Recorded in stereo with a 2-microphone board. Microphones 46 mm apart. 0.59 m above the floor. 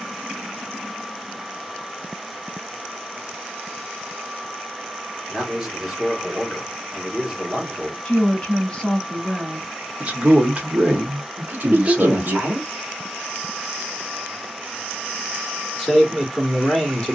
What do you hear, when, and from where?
5.3 s a man speaking: 5° right (ahead or behind), 1.3 m
8.1 s a woman speaking: 15° left (ahead or behind), 1.4 m
10.0 s a man speaking: 25° right (ahead or behind), 0.9 m
11.4 s a woman speaking: 40° right (ahead or behind), 1.3 m
15.8 s a man speaking: 15° left (ahead or behind), 0.9 m